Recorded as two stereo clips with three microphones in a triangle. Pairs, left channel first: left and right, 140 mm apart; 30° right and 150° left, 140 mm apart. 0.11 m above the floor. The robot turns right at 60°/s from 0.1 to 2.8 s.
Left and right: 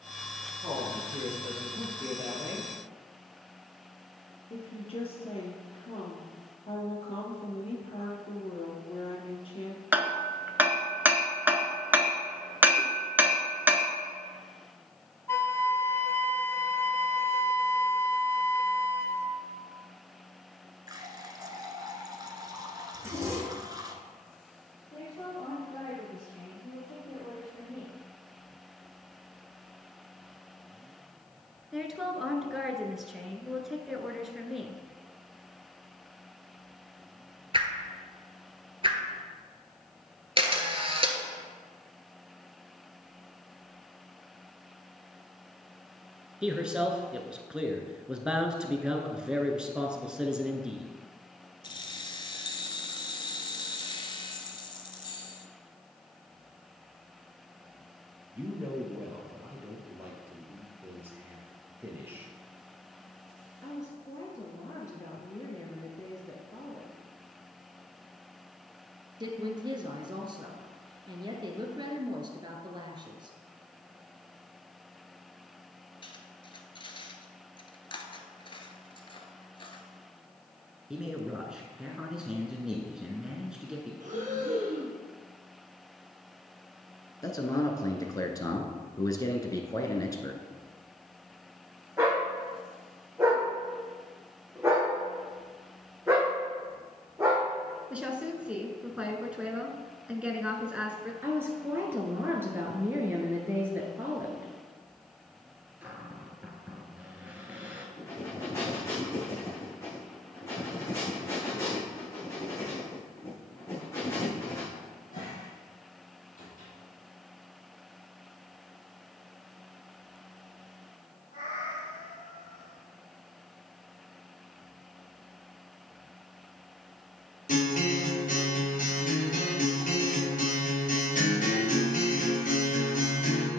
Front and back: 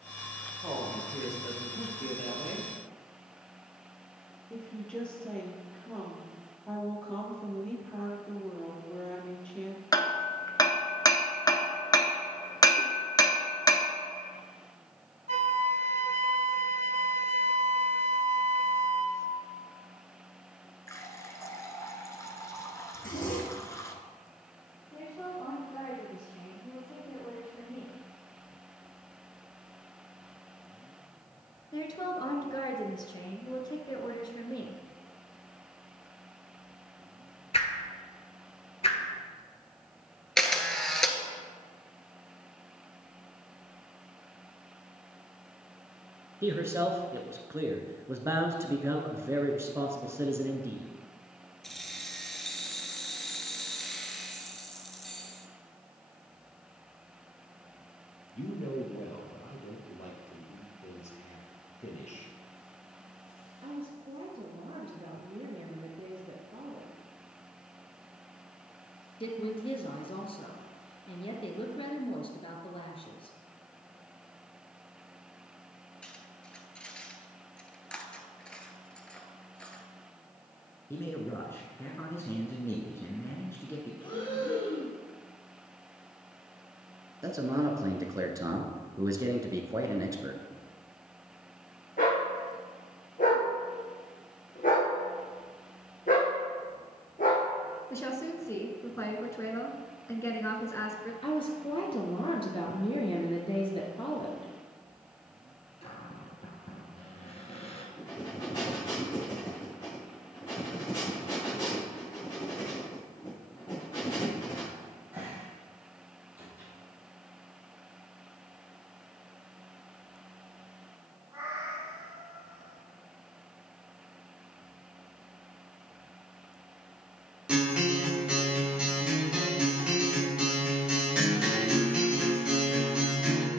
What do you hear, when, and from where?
0.6 s a man speaking: 130° right, 3 m; by 2.7 s 5° right, 3 m
4.5 s a woman speaking: 50° left, 2.5 m
9.9 s hammering: 30° right, 0.8 m
15.3 s a flute: 160° left, 0.6 m
20.9 s a running tap: 75° right, 1.0 m
22.9 s a zipper: 20° right, 2.5 m
24.9 s a woman speaking: 35° left, 3.5 m
31.7 s a woman speaking: straight ahead, 1.4 m
37.5 s a whoosh: 50° right, 1.2 m
40.4 s a camera shutter: 115° right, 1.3 m
46.4 s a man speaking: 165° right, 1.1 m
51.6 s keys jangling: 55° left, 0.9 m
58.3 s a man speaking: 15° right, 2.5 m
63.6 s a woman speaking: 145° left, 1.5 m
69.2 s a woman speaking: 50° right, 1.5 m
76.0 s cutlery clinking: 50° left, 0.9 m
80.9 s a man speaking: 15° right, 1.2 m
84.0 s breathing: 80° right, 2.5 m
87.2 s a man speaking: 120° left, 1.2 m
92.0 s a dog barking: 20° right, 3.5 m
97.9 s a woman speaking: 25° right, 1.4 m
101.2 s a woman speaking: 25° right, 1.5 m
105.8 s a cupboard door: 15° right, 1.6 m
108.0 s breathing: 25° left, 4.5 m
114.7 s a cupboard door: 75° left, 4 m
121.3 s a cat meowing: 80° left, 4.5 m
127.5 s a guitar: 65° left, 3.5 m